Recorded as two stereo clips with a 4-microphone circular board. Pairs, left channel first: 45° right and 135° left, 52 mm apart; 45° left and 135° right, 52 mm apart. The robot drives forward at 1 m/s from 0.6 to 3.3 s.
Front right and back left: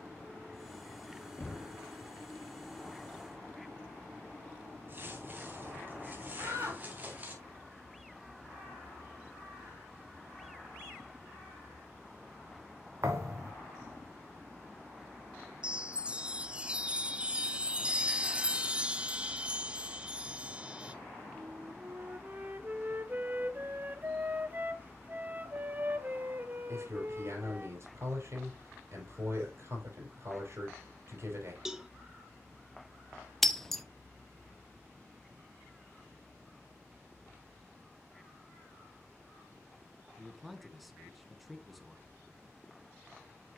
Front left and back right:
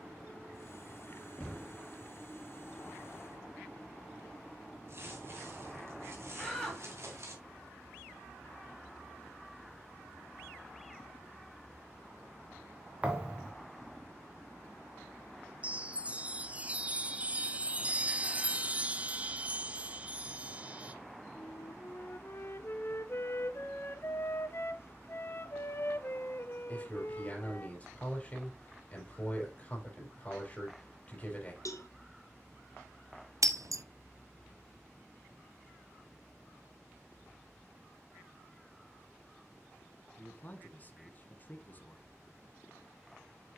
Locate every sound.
1.4 s knocking: 25° right, 1.1 m; by 1.8 s 45° right, 0.8 m
4.9 s footsteps: 175° right, 5 m; by 7.3 s 170° right, 4 m
6.3 s a shout: 130° left, 4 m
13.0 s a thud: 155° left, 1.8 m
15.6 s a chime: 175° right, 0.7 m
21.4 s a flute: 80° left, 0.5 m
26.7 s a man speaking: 110° left, 5 m
31.6 s a cowbell: 55° left, 0.8 m
33.4 s breaking glass: 130° right, 0.6 m
40.2 s a man speaking: 45° left, 1.3 m